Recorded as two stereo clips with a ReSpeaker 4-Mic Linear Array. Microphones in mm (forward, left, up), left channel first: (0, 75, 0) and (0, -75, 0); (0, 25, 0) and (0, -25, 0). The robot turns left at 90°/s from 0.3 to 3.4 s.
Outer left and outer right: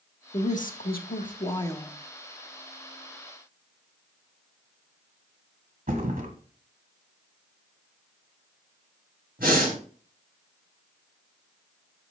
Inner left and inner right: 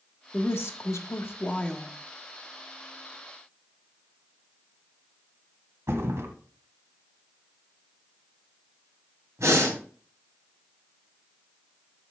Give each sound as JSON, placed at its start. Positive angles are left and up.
{"t": 0.3, "sound": "a woman speaking", "azimuth_deg": 145, "distance_m": 1.5}
{"t": 5.9, "sound": "a thud", "side_deg": -70, "distance_m": 1.7}
{"t": 9.4, "sound": "breathing", "side_deg": -85, "distance_m": 3.5}